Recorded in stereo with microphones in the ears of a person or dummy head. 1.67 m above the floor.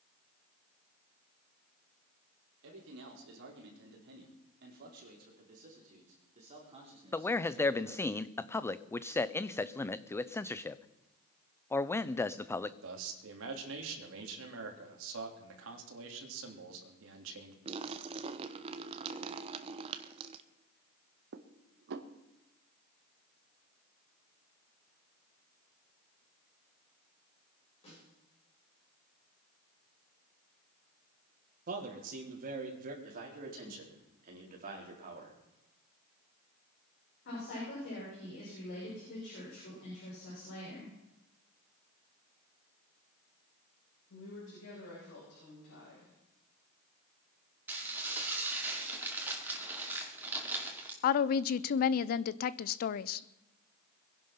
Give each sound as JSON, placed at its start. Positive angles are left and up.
{"t": 2.6, "sound": "a man speaking", "side_deg": -80, "distance_m": 4.0}
{"t": 7.1, "sound": "a man speaking", "side_deg": 10, "distance_m": 0.6}
{"t": 12.8, "sound": "a man speaking", "side_deg": -85, "distance_m": 3.0}
{"t": 17.6, "sound": "a splash", "side_deg": -30, "distance_m": 1.0}
{"t": 21.3, "sound": "dishes clattering", "side_deg": -60, "distance_m": 1.3}
{"t": 27.8, "sound": "a snare drum", "side_deg": 30, "distance_m": 9.0}
{"t": 31.7, "sound": "a man speaking", "side_deg": -45, "distance_m": 2.0}
{"t": 33.0, "sound": "a man speaking", "side_deg": -50, "distance_m": 4.5}
{"t": 37.2, "sound": "a woman speaking", "side_deg": 60, "distance_m": 7.0}
{"t": 44.1, "sound": "a woman speaking", "side_deg": 70, "distance_m": 8.0}
{"t": 47.7, "sound": "dishes clattering", "side_deg": -5, "distance_m": 2.5}
{"t": 51.0, "sound": "a woman speaking", "side_deg": 50, "distance_m": 0.6}